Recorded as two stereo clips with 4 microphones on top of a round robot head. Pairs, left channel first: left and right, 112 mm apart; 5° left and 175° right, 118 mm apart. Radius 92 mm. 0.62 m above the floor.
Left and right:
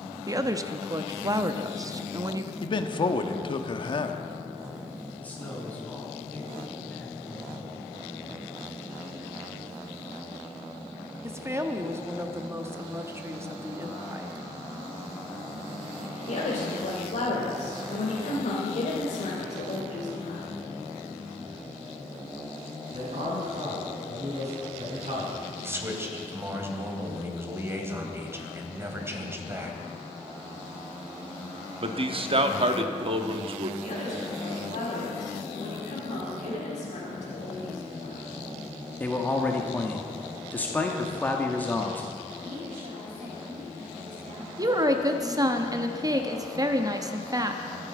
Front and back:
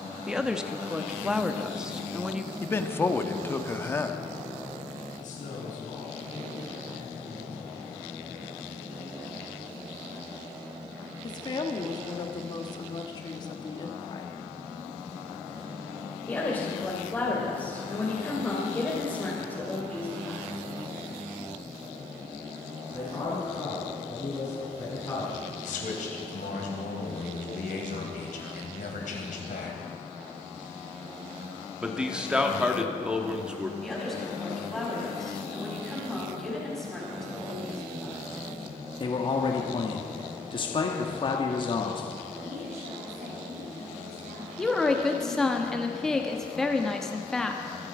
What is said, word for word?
The others can collect flower dust, and when you... He bent forward and took her hand. His family was one of the most illustrious of the empire. The others can collect flower dust, and when you come home, give it this money to old Beast. Then on the top, he was at the top. Switched to Mars normal when he was liaison agent and never changed back. But these stout-hearted pilgrims were... The others can collect flower dust, and when you come home, give it this money to old Beast. They were already playing, despite her flabby resolve. You are a good son, and the pig is very nice and fat.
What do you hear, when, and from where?
0.3 s a woman speaking: 100° right, 0.9 m
2.6 s a man speaking: 70° left, 1.1 m
5.2 s a man speaking: 15° left, 6 m
11.2 s a woman speaking: 35° right, 1.4 m
16.3 s a woman speaking: 75° left, 3 m
22.9 s a man speaking: 65° right, 5 m
25.6 s a man speaking: 20° right, 3 m
31.8 s a man speaking: 95° right, 1.2 m
33.8 s a woman speaking: 90° left, 5 m
39.0 s a man speaking: 20° left, 1.4 m
42.4 s a woman speaking: 140° right, 5 m
44.6 s a woman speaking: 80° right, 1.1 m